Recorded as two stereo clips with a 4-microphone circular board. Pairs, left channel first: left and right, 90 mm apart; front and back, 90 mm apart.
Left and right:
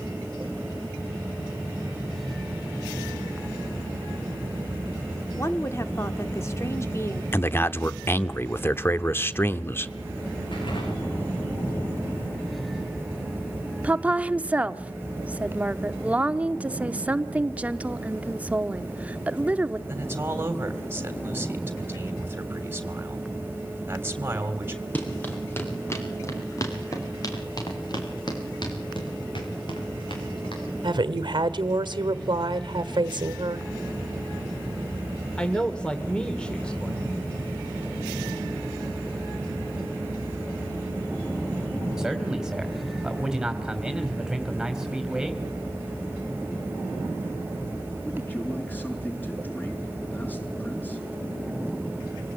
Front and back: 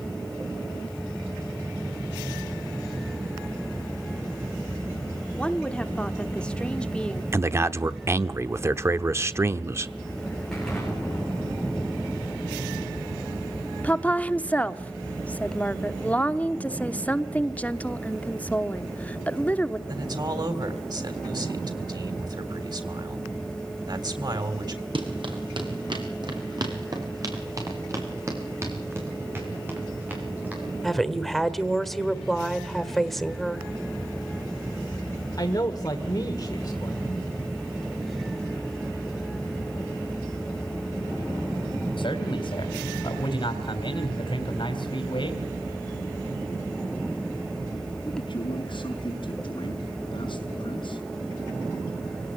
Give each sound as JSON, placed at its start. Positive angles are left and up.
{"t": 5.4, "sound": "a woman speaking", "azimuth_deg": 70, "distance_m": 1.2}
{"t": 7.3, "sound": "a man speaking", "azimuth_deg": 140, "distance_m": 0.9}
{"t": 10.5, "sound": "an explosion", "azimuth_deg": 85, "distance_m": 9.5}
{"t": 13.8, "sound": "a woman speaking", "azimuth_deg": -45, "distance_m": 1.0}
{"t": 19.9, "sound": "a man speaking", "azimuth_deg": -150, "distance_m": 3.5}
{"t": 24.9, "sound": "running footsteps", "azimuth_deg": 160, "distance_m": 7.0}
{"t": 30.8, "sound": "a woman speaking", "azimuth_deg": -90, "distance_m": 1.5}
{"t": 35.4, "sound": "a man speaking", "azimuth_deg": 15, "distance_m": 2.0}
{"t": 42.0, "sound": "a man speaking", "azimuth_deg": -5, "distance_m": 2.5}
{"t": 48.0, "sound": "a man speaking", "azimuth_deg": 20, "distance_m": 5.5}